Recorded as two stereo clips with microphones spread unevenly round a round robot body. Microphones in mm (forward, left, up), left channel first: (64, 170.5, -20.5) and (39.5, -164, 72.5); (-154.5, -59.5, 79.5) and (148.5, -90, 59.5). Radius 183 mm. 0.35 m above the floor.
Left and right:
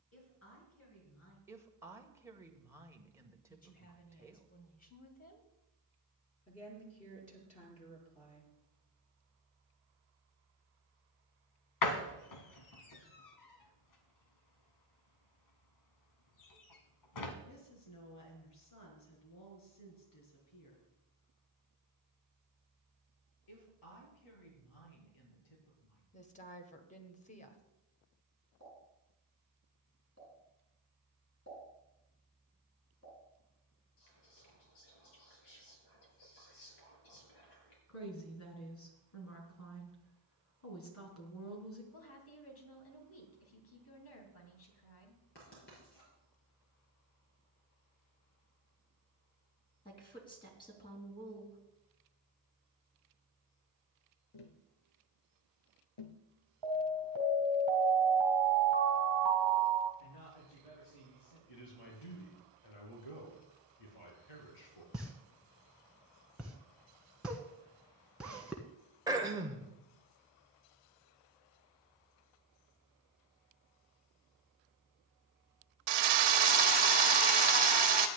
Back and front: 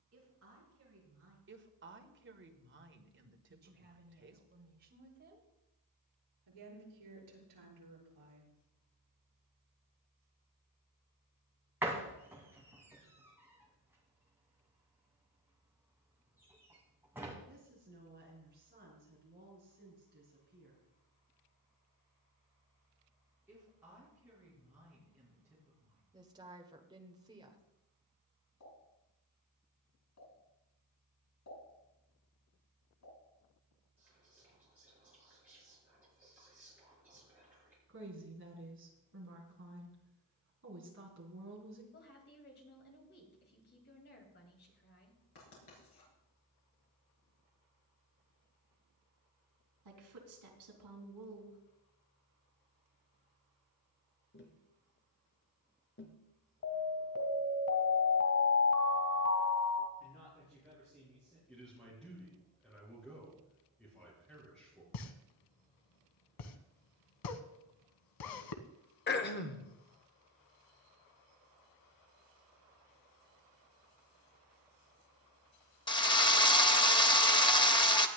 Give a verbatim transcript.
If I carried mine in the tip Did you of have my any tail. explanation with him? Again, the curate took time to reply. Missus Noah and her sons had long since disappeared. If I carried mine in the tip of my... This diver didn't see us. Crazy, that is, remarked Klein. Always thought the world was... We'll have the original in a week if you keep your nerve, Bunny, she cried. Like footsteps upon wool. And not that you've ever seen me since. It is my duty, and I will go, if I perish for it.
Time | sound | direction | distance
0.1 | a woman speaking | 40° left | 6 m
1.5 | a woman speaking | straight ahead | 1.7 m
3.5 | a woman speaking | 40° left | 1.9 m
6.5 | a woman speaking | 15° left | 6.5 m
11.8 | a door slam | 75° left | 1.8 m
17.4 | a woman speaking | 55° left | 4.5 m
23.5 | a woman speaking | 75° left | 5.5 m
26.1 | a woman speaking | 60° left | 1.6 m
28.6 | a pop | 165° right | 5.5 m
34.0 | whispering | 80° left | 7 m
37.9 | a woman speaking | 45° left | 4 m
41.9 | a woman speaking | 120° left | 2.5 m
45.4 | writing | 145° left | 5.5 m
49.9 | a woman speaking | 15° left | 3.5 m
54.3 | tapping | 115° left | 1.4 m
56.6 | an alarm | 150° right | 2.5 m
60.0 | a man speaking | 80° left | 6 m
61.5 | a man speaking | 85° left | 5 m
64.9 | a pop | 175° left | 1.1 m
69.1 | throat clearing | 170° left | 1.2 m
75.9 | a drill | 110° right | 1.0 m